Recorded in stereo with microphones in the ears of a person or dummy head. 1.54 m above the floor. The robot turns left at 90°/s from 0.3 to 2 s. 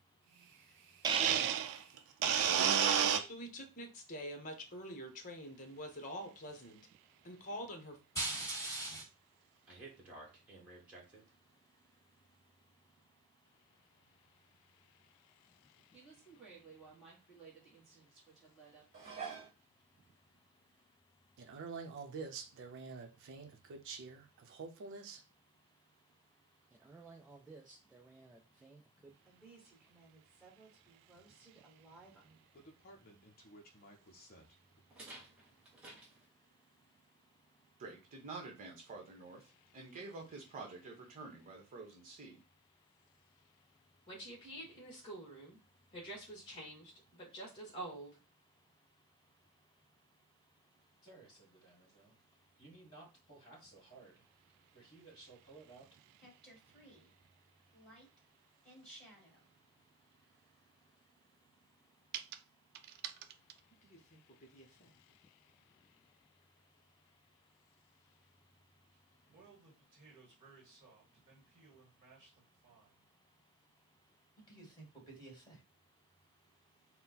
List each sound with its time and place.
1.0 s a blender: 20° right, 0.6 m; by 3.2 s 105° right, 0.6 m
3.3 s a woman speaking: 40° left (ahead or behind), 1.0 m
8.2 s frying: 15° left (ahead or behind), 1.7 m
9.7 s a man speaking: 5° right (ahead or behind), 1.4 m
15.9 s a woman speaking: 5° right (ahead or behind), 1.4 m
18.9 s dishes clattering: 35° right (ahead or behind), 1.6 m
21.4 s a man speaking: 60° right (ahead or behind), 0.8 m
26.7 s a man speaking: 5° right (ahead or behind), 0.5 m
29.2 s a woman speaking: centre (ahead or behind), 1.6 m
32.5 s a man speaking: 45° left (ahead or behind), 0.6 m
34.9 s a rattle: 5° right (ahead or behind), 1.1 m
37.8 s a man speaking: 40° right (ahead or behind), 1.2 m
44.1 s a woman speaking: 25° left (ahead or behind), 1.4 m
51.0 s a man speaking: 30° left (ahead or behind), 1.9 m
56.2 s a woman speaking: centre (ahead or behind), 2 m
62.1 s typing on a keyboard: 50° right (ahead or behind), 0.6 m
63.7 s a man speaking: 35° left (ahead or behind), 0.9 m
69.3 s a man speaking: 35° right (ahead or behind), 1.7 m
74.4 s a man speaking: 20° left (ahead or behind), 2 m